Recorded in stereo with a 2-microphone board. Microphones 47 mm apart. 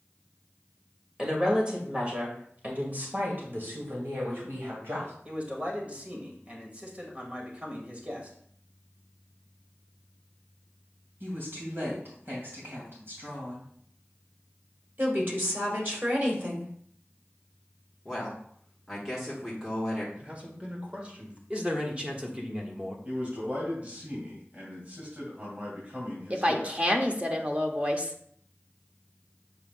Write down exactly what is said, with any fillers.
In a relative measure, and in spite of the souvenir which we have just... He was delighted to see me and insisted on my becoming his guest. He was too late, thanks to Captain Strawn. He'll be too savage for anything. Well, I guess if we go at it... It hasn't been a question. Is there any chance of getting any more? He was delighted to see me and insisted on my becoming his If guest. I can, he said in a low voice.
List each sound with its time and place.
1.2 s a woman speaking: 10° right (ahead or behind), 1.8 m; by 5.1 s 65° right (ahead or behind), 2.5 m
5.2 s a man speaking: 25° right (ahead or behind), 1.8 m
11.2 s a woman speaking: 50° right (ahead or behind), 2.5 m
15.0 s a woman speaking: 50° right (ahead or behind), 1.9 m
18.1 s a man speaking: 5° right (ahead or behind), 1.5 m
20.1 s a man speaking: 25° right (ahead or behind), 1.6 m
21.5 s a man speaking: 25° right (ahead or behind), 1.2 m
23.1 s a man speaking: 45° right (ahead or behind), 2.5 m
26.3 s a woman speaking: 30° right (ahead or behind), 0.8 m